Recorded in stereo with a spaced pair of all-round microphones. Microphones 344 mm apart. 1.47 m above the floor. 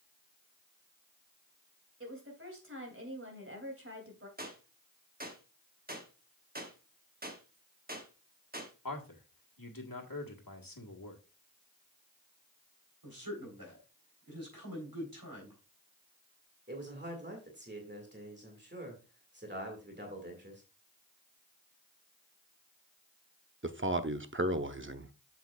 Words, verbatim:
It was the first time anyone had ever tried to break. Arthur, you did not urge it by a single word. I'm certain of that. It has come in good time. It was a hard life at sea in those days, I'm sure, said I with redoubled interest. The thought is paralyzing.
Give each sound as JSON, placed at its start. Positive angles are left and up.
{"t": 2.0, "sound": "a woman speaking", "side_deg": -40, "distance_m": 3.0}
{"t": 4.4, "sound": "a gunshot", "side_deg": -25, "distance_m": 0.9}
{"t": 8.8, "sound": "a man speaking", "side_deg": 75, "distance_m": 1.6}
{"t": 13.0, "sound": "a man speaking", "side_deg": -80, "distance_m": 4.0}
{"t": 16.7, "sound": "a man speaking", "side_deg": -30, "distance_m": 2.0}
{"t": 23.6, "sound": "a man speaking", "side_deg": -35, "distance_m": 0.7}